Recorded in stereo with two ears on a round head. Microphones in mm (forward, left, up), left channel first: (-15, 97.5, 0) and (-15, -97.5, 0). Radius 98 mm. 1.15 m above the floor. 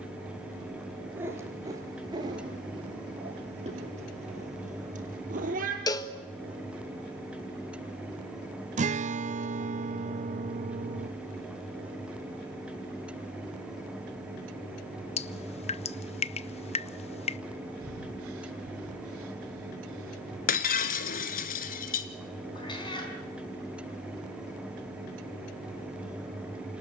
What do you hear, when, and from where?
1.2 s a cat meowing: 10° right (ahead or behind), 3 m; by 5.8 s 40° right (ahead or behind), 5 m
5.9 s a cowbell: 20° left (ahead or behind), 1.4 m
8.8 s a guitar: 35° right (ahead or behind), 0.7 m
15.2 s dripping: 30° left (ahead or behind), 0.7 m
17.8 s breathing: 65° right (ahead or behind), 4.5 m
20.5 s breaking glass: 40° left (ahead or behind), 1.4 m
22.6 s a cat meowing: 20° left (ahead or behind), 5 m